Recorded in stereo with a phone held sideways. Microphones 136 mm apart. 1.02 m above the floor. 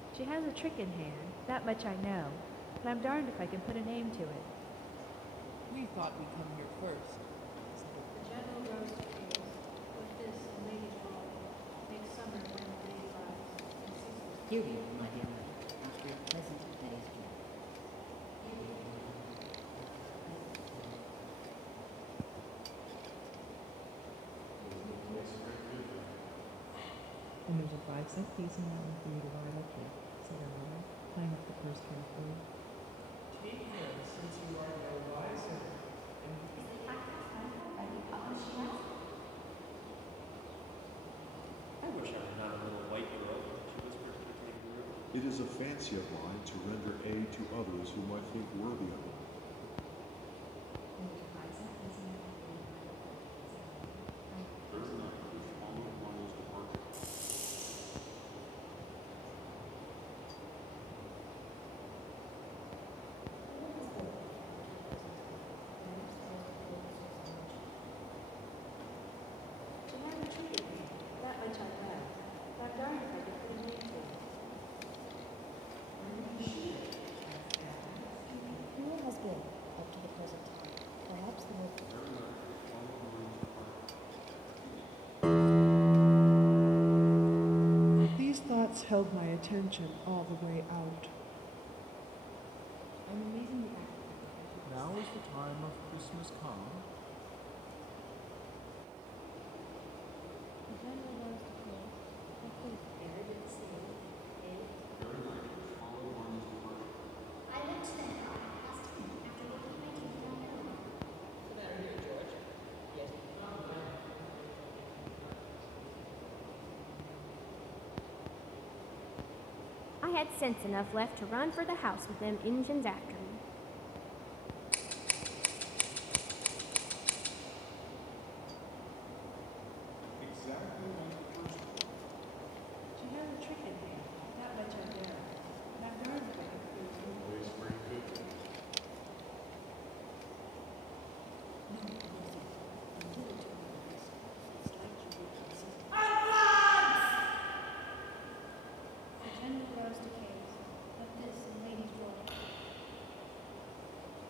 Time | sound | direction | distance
0.1 | a woman speaking | 10° right (ahead or behind) | 0.6 m
5.7 | a woman speaking | 60° right (ahead or behind) | 0.8 m
8.1 | a woman speaking | 5° left (ahead or behind) | 3.5 m
14.5 | a man speaking | 60° right (ahead or behind) | 1.7 m
18.4 | a man speaking | 80° left | 8 m
24.6 | a man speaking | 75° left (ahead or behind) | 8.5 m
27.5 | a woman speaking | 65° right (ahead or behind) | 0.6 m
33.3 | a woman speaking | 60° right (ahead or behind) | 4.5 m
36.6 | a woman speaking | 20° right (ahead or behind) | 6.5 m
41.8 | a man speaking | 70° right (ahead or behind) | 2.5 m
45.1 | a man speaking | 50° left (ahead or behind) | 1.3 m
51.0 | a woman speaking | 5° left (ahead or behind) | 1.8 m
54.6 | a man speaking | 40° right (ahead or behind) | 2.5 m
56.9 | a rattle | 85° left | 3.5 m
63.5 | a woman speaking | 65° left (ahead or behind) | 3 m
69.9 | a woman speaking | 35° left (ahead or behind) | 2.5 m
76.0 | a woman speaking | 85° left | 9 m
78.8 | a woman speaking | 60° right (ahead or behind) | 1.6 m
81.8 | a man speaking | 40° left (ahead or behind) | 2.5 m
85.2 | a piano | 5° right (ahead or behind) | 0.5 m
88.2 | a woman speaking | 65° right (ahead or behind) | 0.7 m
93.1 | a woman speaking | 55° right (ahead or behind) | 1.2 m
94.7 | a man speaking | 40° right (ahead or behind) | 1.0 m
100.7 | a woman speaking | 30° left (ahead or behind) | 0.9 m
102.9 | a woman speaking | 75° right (ahead or behind) | 2.5 m
104.9 | a man speaking | 30° left (ahead or behind) | 6 m
107.5 | a woman speaking | 85° right | 5 m
111.3 | a man speaking | 50° right (ahead or behind) | 3.5 m
113.2 | a man speaking | 60° left (ahead or behind) | 10 m
120.0 | a woman speaking | 15° left (ahead or behind) | 0.6 m
124.7 | scissors | 10° left (ahead or behind) | 0.8 m
130.2 | a man speaking | 75° left (ahead or behind) | 2.5 m
133.0 | a woman speaking | 60° right (ahead or behind) | 2.5 m
136.7 | a man speaking | 10° left (ahead or behind) | 3.5 m
141.7 | a woman speaking | 55° right (ahead or behind) | 2 m
145.9 | a shout | 35° right (ahead or behind) | 4.5 m
149.2 | a woman speaking | 70° right (ahead or behind) | 2.5 m
152.3 | crumpling | 55° left (ahead or behind) | 6.5 m